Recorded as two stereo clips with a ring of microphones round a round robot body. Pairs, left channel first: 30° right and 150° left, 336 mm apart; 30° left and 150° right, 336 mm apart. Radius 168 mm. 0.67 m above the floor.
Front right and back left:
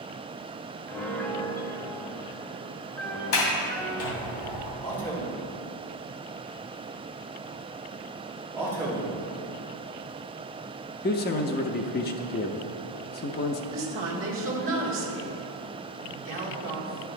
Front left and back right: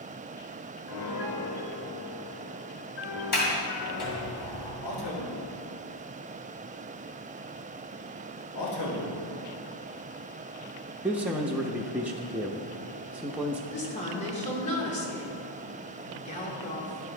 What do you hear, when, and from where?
0.9 s a piano: 55° left, 1.2 m
3.3 s a sliding door: 30° right, 2.5 m
4.8 s a man speaking: 55° left, 2.5 m
8.5 s a man speaking: 70° left, 2.5 m
11.0 s a man speaking: 65° right, 0.5 m
13.7 s a woman speaking: 100° left, 1.7 m